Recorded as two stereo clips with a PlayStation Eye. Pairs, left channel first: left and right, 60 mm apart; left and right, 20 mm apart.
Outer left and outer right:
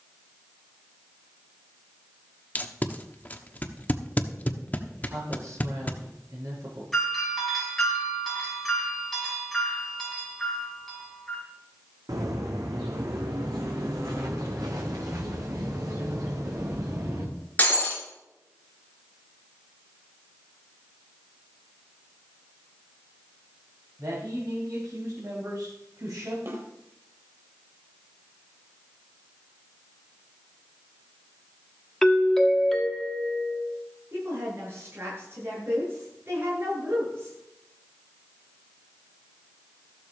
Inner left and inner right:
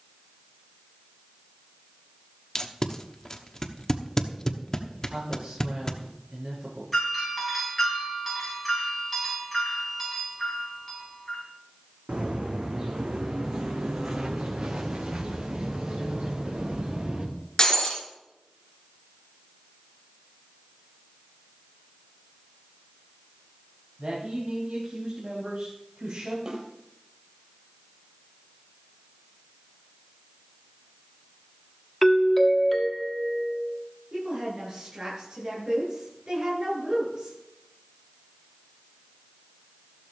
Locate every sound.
2.5 s tape being pulled: 25° left (ahead or behind), 1.1 m
5.1 s a woman speaking: 65° right (ahead or behind), 9 m
6.9 s a doorbell: centre (ahead or behind), 7 m
12.1 s footsteps: 75° right (ahead or behind), 2 m; by 17.2 s 80° right, 6 m
17.6 s breaking glass: 25° left (ahead or behind), 4 m
24.0 s a man speaking: 75° right (ahead or behind), 4.5 m
26.4 s a snare drum: 45° right (ahead or behind), 4.5 m
32.0 s a doorbell: 5° left (ahead or behind), 1.6 m
34.1 s a woman speaking: 45° right (ahead or behind), 9.5 m